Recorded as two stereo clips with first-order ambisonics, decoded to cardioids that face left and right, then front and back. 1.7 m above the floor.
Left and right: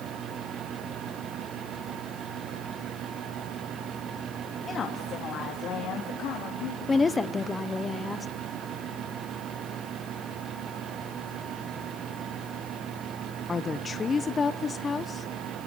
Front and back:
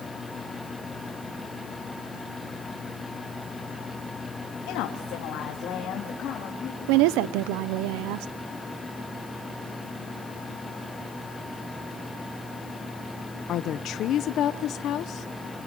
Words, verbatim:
In all civilized lands, the common... When is that deadline, Lee? I asked. Are there trees about this house?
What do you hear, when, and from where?
4.7 s a woman speaking: 20° left, 2 m; by 6.8 s 60° left, 3 m
6.9 s a woman speaking: 165° left, 1.0 m
13.5 s a woman speaking: 25° left, 0.7 m